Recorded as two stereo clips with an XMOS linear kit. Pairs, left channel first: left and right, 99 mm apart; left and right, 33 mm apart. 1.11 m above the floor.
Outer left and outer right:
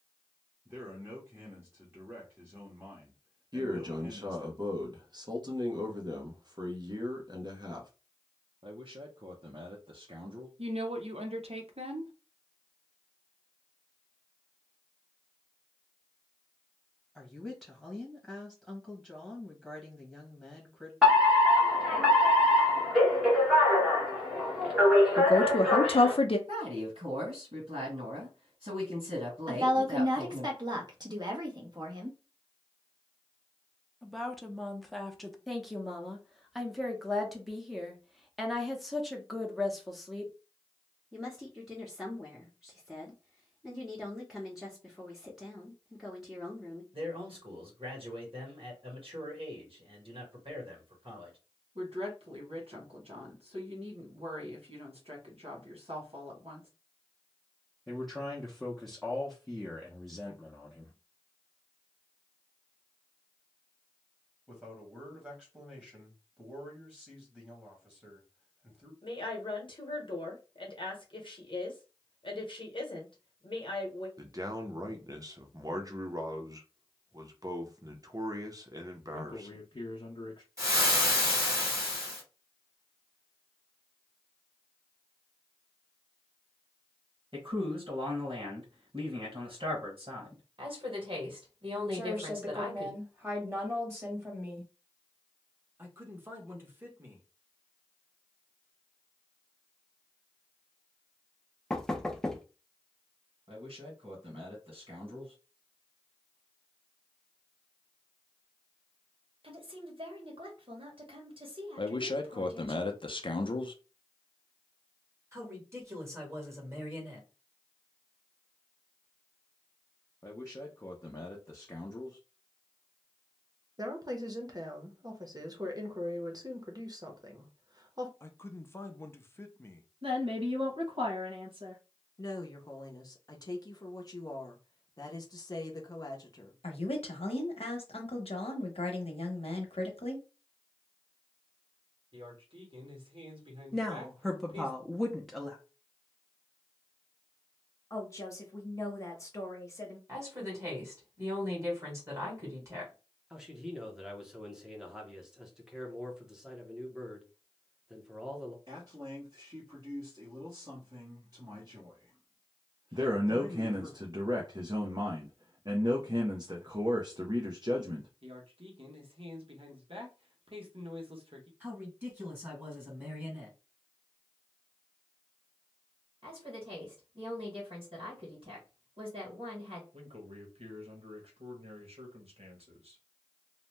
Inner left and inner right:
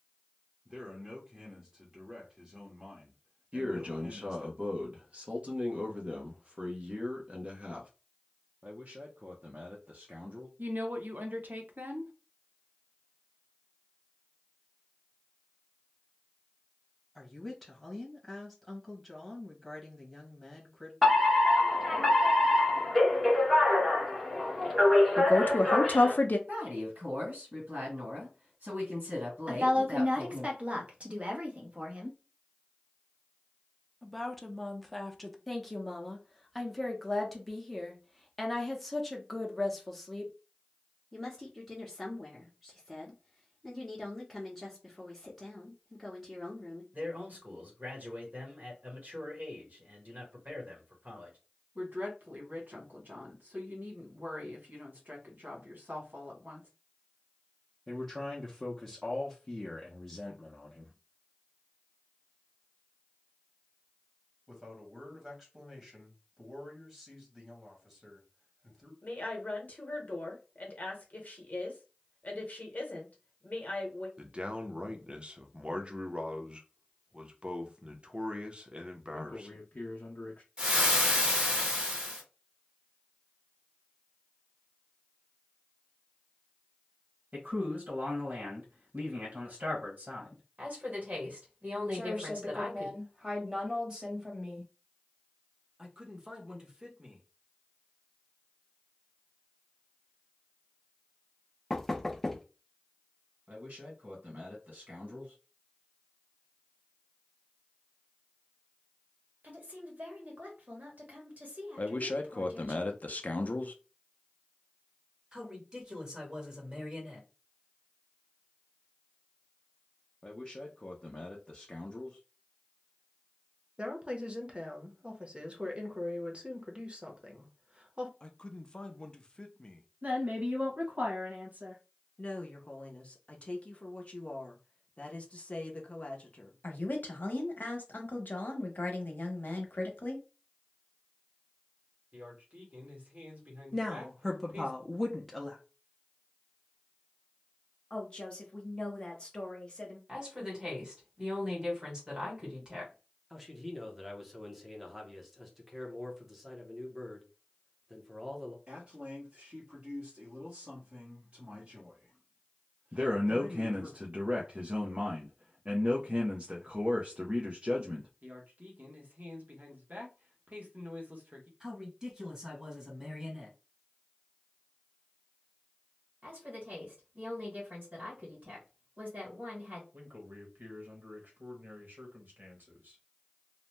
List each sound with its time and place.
0.7 s a man speaking: 15° right (ahead or behind), 0.8 m
3.5 s a man speaking: 45° right (ahead or behind), 0.8 m
8.6 s a man speaking: 60° right (ahead or behind), 0.5 m
10.6 s a woman speaking: 85° right, 0.6 m
17.1 s a woman speaking: centre (ahead or behind), 1.2 m
21.0 s a fire alarm: 5° right (ahead or behind), 1.1 m
25.2 s a woman speaking: 70° left (ahead or behind), 0.6 m
26.5 s a woman speaking: 75° right (ahead or behind), 1.6 m
29.5 s a woman speaking: 45° right (ahead or behind), 1.0 m
34.0 s a woman speaking: centre (ahead or behind), 0.6 m
35.5 s a woman speaking: centre (ahead or behind), 0.7 m
41.1 s a woman speaking: 5° right (ahead or behind), 0.7 m
46.9 s a man speaking: 65° right (ahead or behind), 1.4 m
51.8 s a woman speaking: 75° right (ahead or behind), 1.4 m
57.9 s a man speaking: centre (ahead or behind), 0.5 m
64.5 s a man speaking: 10° right (ahead or behind), 1.3 m
69.0 s a woman speaking: 55° left (ahead or behind), 1.0 m
74.2 s a man speaking: 35° right (ahead or behind), 0.6 m
79.1 s a man speaking: 55° left (ahead or behind), 0.5 m
80.6 s frying: 30° right (ahead or behind), 1.4 m
87.3 s a man speaking: 55° right (ahead or behind), 1.2 m
90.6 s a woman speaking: 55° right (ahead or behind), 1.5 m
91.9 s a woman speaking: 25° right (ahead or behind), 1.5 m
95.8 s a man speaking: 20° right (ahead or behind), 1.0 m
101.7 s knocking: 5° left (ahead or behind), 0.5 m
103.5 s a man speaking: 65° right (ahead or behind), 1.6 m
109.4 s a woman speaking: 60° right (ahead or behind), 1.3 m
111.8 s a man speaking: 55° left (ahead or behind), 0.5 m
115.3 s a man speaking: 25° right (ahead or behind), 1.4 m
120.2 s a man speaking: 25° left (ahead or behind), 0.5 m
123.8 s a woman speaking: 40° right (ahead or behind), 0.7 m
128.2 s a man speaking: 25° left (ahead or behind), 0.5 m
130.0 s a woman speaking: 60° right (ahead or behind), 1.1 m
132.2 s a woman speaking: 40° left (ahead or behind), 0.6 m
136.6 s a woman speaking: 75° left (ahead or behind), 0.9 m
142.1 s a man speaking: 55° right (ahead or behind), 1.3 m
143.7 s a woman speaking: centre (ahead or behind), 0.5 m
147.9 s a woman speaking: 30° left (ahead or behind), 0.9 m
150.1 s a woman speaking: 30° right (ahead or behind), 1.6 m
153.3 s a man speaking: 5° right (ahead or behind), 0.8 m
158.7 s a man speaking: 40° right (ahead or behind), 1.2 m
162.9 s a man speaking: 45° right (ahead or behind), 0.5 m
168.2 s a man speaking: 65° right (ahead or behind), 0.9 m
171.6 s a man speaking: 20° right (ahead or behind), 1.7 m
176.2 s a woman speaking: 65° right (ahead or behind), 1.5 m
179.9 s a man speaking: 80° right, 1.1 m